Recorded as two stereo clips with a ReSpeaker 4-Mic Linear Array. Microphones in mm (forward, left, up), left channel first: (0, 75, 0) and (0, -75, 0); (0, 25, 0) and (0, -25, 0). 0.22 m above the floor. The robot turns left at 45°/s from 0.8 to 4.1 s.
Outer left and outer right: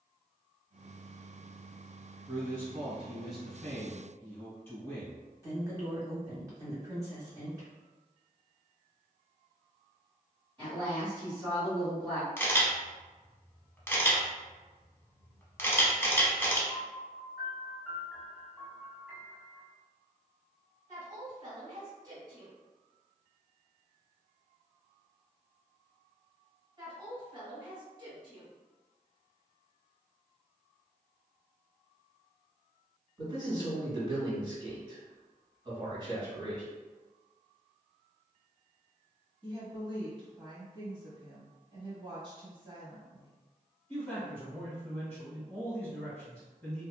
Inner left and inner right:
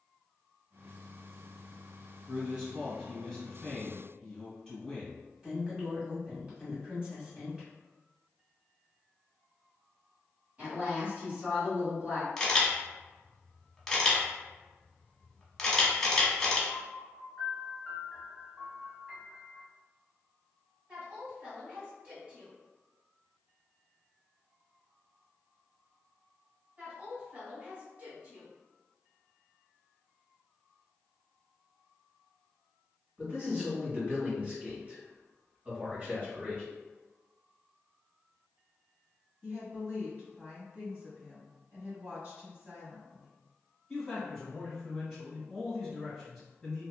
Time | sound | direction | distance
2.3 | a man speaking | 20° right (ahead or behind) | 1.5 m
5.4 | a woman speaking | 20° right (ahead or behind) | 1.4 m
10.6 | a woman speaking | 35° right (ahead or behind) | 1.8 m
12.4 | a camera shutter | 15° left (ahead or behind) | 0.7 m
16.7 | a piano | 10° right (ahead or behind) | 0.8 m
20.9 | a woman speaking | 25° right (ahead or behind) | 1.7 m
26.8 | a woman speaking | 30° right (ahead or behind) | 1.6 m
33.2 | a man speaking | 30° right (ahead or behind) | 1.4 m
39.4 | a woman speaking | 35° right (ahead or behind) | 1.2 m
43.9 | a man speaking | 10° left (ahead or behind) | 1.3 m